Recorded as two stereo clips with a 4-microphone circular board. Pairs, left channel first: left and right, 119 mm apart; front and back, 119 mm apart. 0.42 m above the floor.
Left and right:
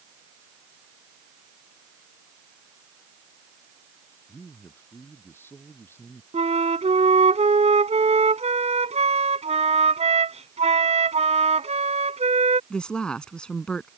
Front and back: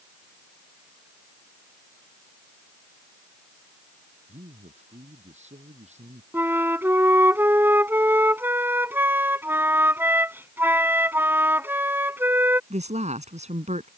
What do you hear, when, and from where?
4.3 s a man speaking: 160° left
6.3 s a flute: 110° right
12.7 s a woman speaking: 170° left